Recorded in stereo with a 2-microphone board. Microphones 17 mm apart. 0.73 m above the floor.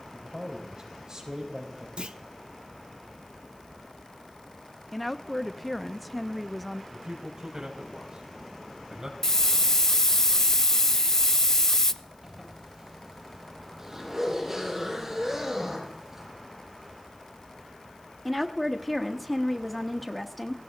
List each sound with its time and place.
0.1 s a man speaking: 35° right (ahead or behind), 4 m
2.0 s a clunk: 75° right (ahead or behind), 0.9 m
4.9 s a woman speaking: centre (ahead or behind), 0.6 m
6.9 s a man speaking: 35° right (ahead or behind), 3.5 m
9.2 s a hiss: 35° left (ahead or behind), 0.6 m
12.2 s a zipper: 15° right (ahead or behind), 9.5 m
18.2 s a woman speaking: centre (ahead or behind), 1.0 m